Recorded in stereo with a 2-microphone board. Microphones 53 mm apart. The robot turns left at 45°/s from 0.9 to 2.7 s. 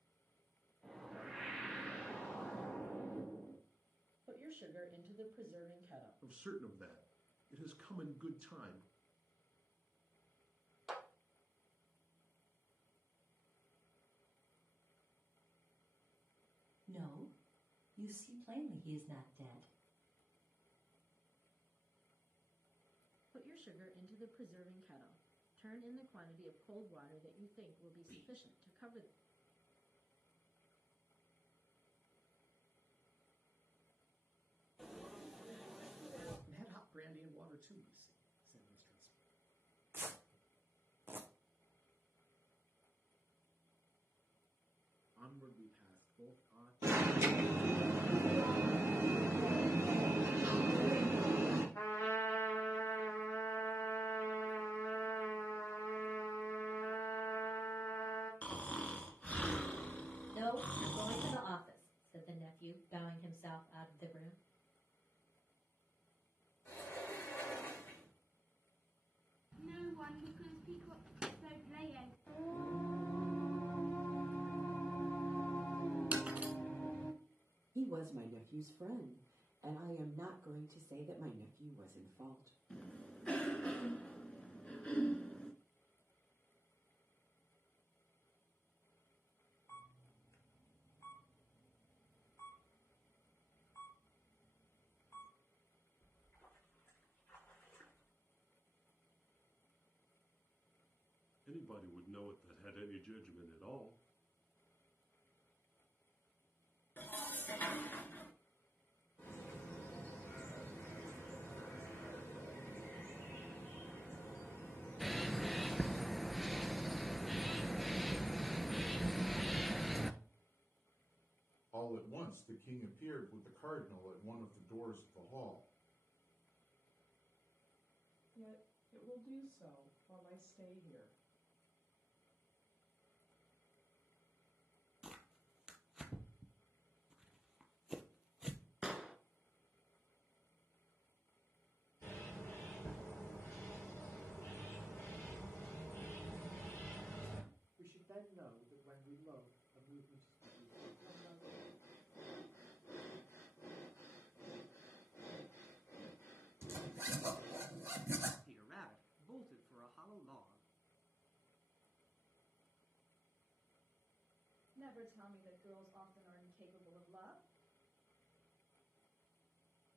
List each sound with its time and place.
0.8 s a whoosh: 160° right, 4.5 m; by 3.6 s 120° left, 4.5 m
4.3 s a woman speaking: 45° right (ahead or behind), 2.5 m
6.2 s a man speaking: 25° right (ahead or behind), 1.7 m
10.9 s a clap: 10° right (ahead or behind), 3 m
16.9 s a woman speaking: 45° right (ahead or behind), 3 m
23.3 s a woman speaking: 25° right (ahead or behind), 1.1 m
28.1 s whispering: 50° left (ahead or behind), 4.5 m
34.8 s frying: 10° right (ahead or behind), 2 m
36.5 s a man speaking: 35° right (ahead or behind), 1.4 m
39.9 s tearing paper: 45° right (ahead or behind), 1.7 m
45.2 s a man speaking: 35° right (ahead or behind), 1.5 m
46.8 s an alarm: 60° right (ahead or behind), 3.5 m
51.8 s a trumpet: 55° left (ahead or behind), 5.5 m
58.4 s snoring: 25° left (ahead or behind), 1.5 m
60.3 s a woman speaking: 40° left (ahead or behind), 3 m
66.7 s a sliding door: 50° left (ahead or behind), 6.5 m
69.5 s a child speaking: 20° right (ahead or behind), 0.7 m
72.3 s singing: 25° left (ahead or behind), 6 m
76.1 s breaking glass: 30° right (ahead or behind), 1.9 m
77.8 s a woman speaking: 70° right (ahead or behind), 4 m
82.7 s a cough: 20° left (ahead or behind), 1.7 m
89.7 s a camera shutter: 60° left (ahead or behind), 1.8 m
96.0 s a splash: 45° left (ahead or behind), 7 m
101.5 s a man speaking: 15° left (ahead or behind), 1.2 m
107.0 s dishes clattering: 35° left (ahead or behind), 1.2 m
109.2 s a bird: 45° left (ahead or behind), 6.5 m
115.0 s a bird: centre (ahead or behind), 0.7 m
121.7 s a man speaking: 45° left (ahead or behind), 3.5 m
128.3 s a woman speaking: 25° left (ahead or behind), 5 m
135.0 s tearing paper: 20° right (ahead or behind), 1.1 m
138.8 s an explosion: 20° right (ahead or behind), 1.1 m
142.0 s a bird: 60° left (ahead or behind), 7 m
147.8 s a man speaking: 60° right (ahead or behind), 3 m
150.4 s breathing: 55° left (ahead or behind), 3 m
156.6 s a zipper: 55° right (ahead or behind), 1.8 m
158.5 s a man speaking: centre (ahead or behind), 1.1 m
164.8 s a woman speaking: 45° right (ahead or behind), 3 m